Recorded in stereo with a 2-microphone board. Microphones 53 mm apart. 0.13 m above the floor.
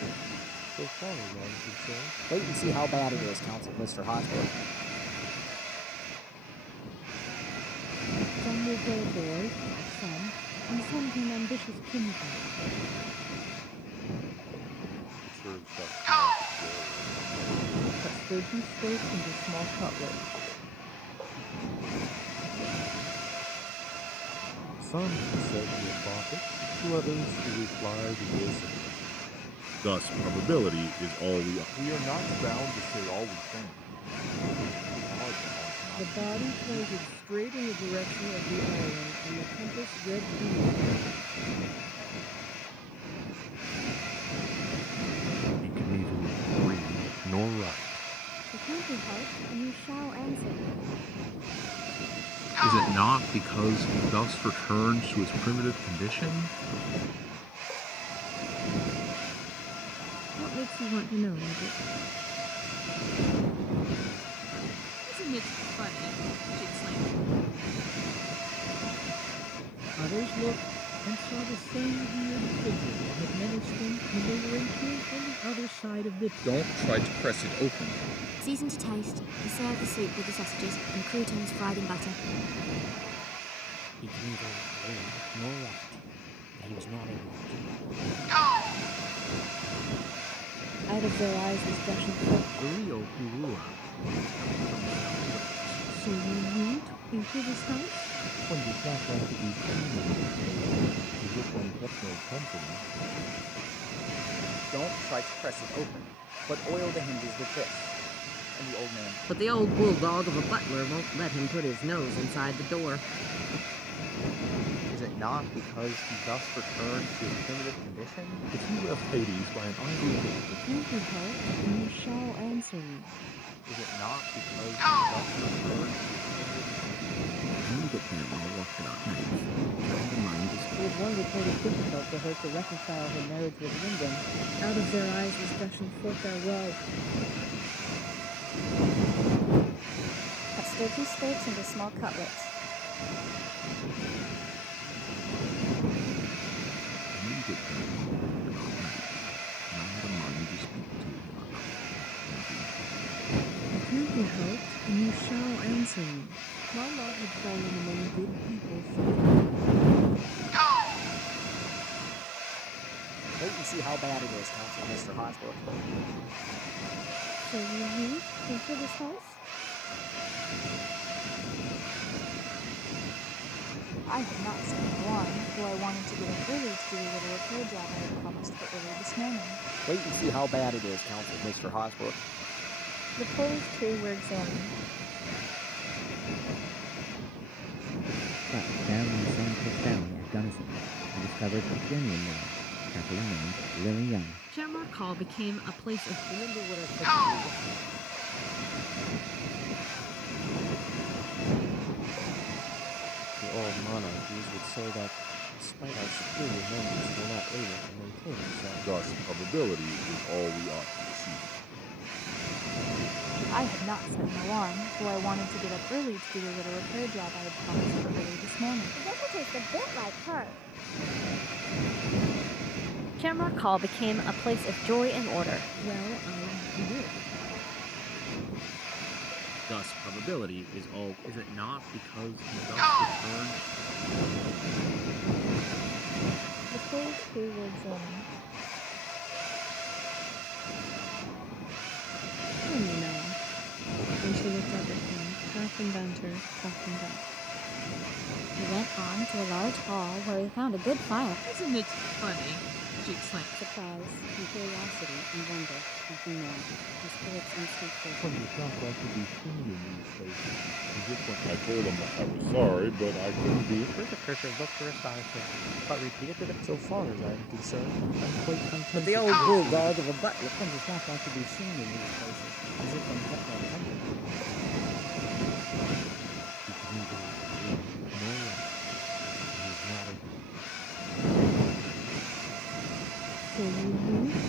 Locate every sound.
0.7 s a man speaking: 55° left (ahead or behind)
2.3 s a man speaking: 70° left (ahead or behind)
8.4 s a woman speaking: 5° left (ahead or behind)
15.3 s a man speaking: 15° left (ahead or behind)
18.0 s a woman speaking: 55° right (ahead or behind)
24.8 s a man speaking: 55° left (ahead or behind)
29.8 s a man speaking: 35° right (ahead or behind)
31.8 s a man speaking: 55° left (ahead or behind)
36.0 s a woman speaking: 35° right (ahead or behind)
45.6 s a man speaking: 30° right (ahead or behind)
48.5 s a woman speaking: 25° right (ahead or behind)
52.6 s a man speaking: 10° left (ahead or behind)
60.4 s a woman speaking: 30° left (ahead or behind)
65.1 s a woman speaking: 10° right (ahead or behind)
69.8 s a man speaking: 5° right (ahead or behind)
76.5 s a man speaking: 5° left (ahead or behind)
78.4 s a woman speaking: 10° right (ahead or behind)
84.0 s a man speaking: 5° right (ahead or behind)
90.9 s a woman speaking: 45° right (ahead or behind)
92.6 s a man speaking: 25° right (ahead or behind)
95.9 s a woman speaking: 5° right (ahead or behind)
98.5 s a man speaking: 65° left (ahead or behind)
104.7 s a man speaking: 50° right (ahead or behind)
109.3 s a woman speaking: 5° left (ahead or behind)
114.9 s a man speaking: 5° left (ahead or behind)
118.5 s a man speaking: 35° left (ahead or behind)
120.5 s a woman speaking: 35° right (ahead or behind)
123.7 s a man speaking: 80° left
127.6 s a man speaking: 30° right (ahead or behind)
130.8 s a man speaking: 75° left (ahead or behind)
134.6 s a woman speaking: 50° left (ahead or behind)
140.6 s a woman speaking: 70° right (ahead or behind)
147.1 s a man speaking: 20° right (ahead or behind)
153.7 s a woman speaking: 45° left (ahead or behind)
156.7 s a woman speaking: 50° right (ahead or behind)
163.4 s a man speaking: 80° right
167.4 s a woman speaking: 5° left (ahead or behind)
174.1 s a woman speaking: 60° left (ahead or behind)
179.9 s a man speaking: 30° left (ahead or behind)
183.2 s a woman speaking: 20° left (ahead or behind)
188.5 s a man speaking: 45° right (ahead or behind)
194.5 s a woman speaking: 5° right (ahead or behind)
196.3 s a man speaking: 25° right (ahead or behind)
203.4 s a man speaking: 70° left (ahead or behind)
208.9 s a man speaking: 55° right (ahead or behind)
213.5 s a woman speaking: 20° right (ahead or behind)
219.0 s a woman speaking: 75° right (ahead or behind)
223.2 s a woman speaking: centre (ahead or behind)
225.8 s a woman speaking: 30° left (ahead or behind)
229.7 s a man speaking: 5° left (ahead or behind)
231.2 s a man speaking: 35° right (ahead or behind)
236.7 s a woman speaking: 55° right (ahead or behind)
242.7 s a woman speaking: 10° left (ahead or behind)
248.6 s a woman speaking: 10° right (ahead or behind)
251.5 s a woman speaking: 15° right (ahead or behind)
253.6 s a woman speaking: 30° right (ahead or behind)
258.2 s a man speaking: 75° left (ahead or behind)
261.5 s a man speaking: 30° right (ahead or behind)
264.0 s a man speaking: 10° left (ahead or behind)
266.6 s a man speaking: 80° right
268.9 s a woman speaking: 55° left (ahead or behind)
270.6 s a man speaking: 60° left (ahead or behind)
276.7 s a man speaking: 45° left (ahead or behind)
283.4 s a woman speaking: 75° right (ahead or behind)